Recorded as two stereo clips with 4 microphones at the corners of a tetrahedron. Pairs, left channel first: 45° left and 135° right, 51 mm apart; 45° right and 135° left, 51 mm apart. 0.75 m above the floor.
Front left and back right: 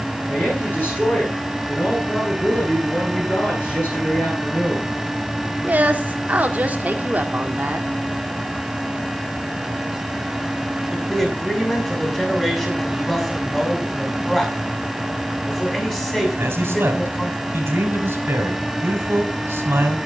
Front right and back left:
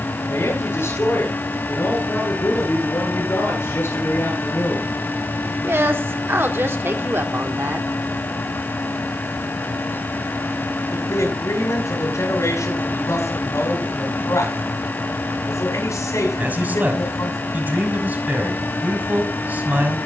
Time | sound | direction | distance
0.3 | a woman speaking | straight ahead | 10 m
5.6 | a woman speaking | 170° left | 2.0 m
10.9 | a man speaking | 35° right | 6 m
16.4 | a man speaking | 175° right | 3.5 m